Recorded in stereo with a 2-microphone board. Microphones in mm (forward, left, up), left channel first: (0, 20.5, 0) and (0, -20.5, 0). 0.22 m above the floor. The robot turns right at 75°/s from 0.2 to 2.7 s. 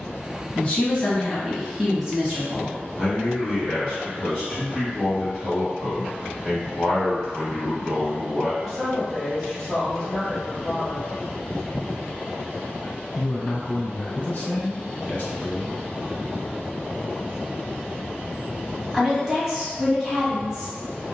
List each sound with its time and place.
0.6 s a woman speaking: 105° left, 1.1 m; by 2.7 s 95° right, 1.1 m
3.0 s a man speaking: 15° right (ahead or behind), 1.3 m
8.6 s a woman speaking: 10° left (ahead or behind), 1.0 m
13.2 s a man speaking: 40° left (ahead or behind), 1.3 m
18.9 s a woman speaking: 15° right (ahead or behind), 1.7 m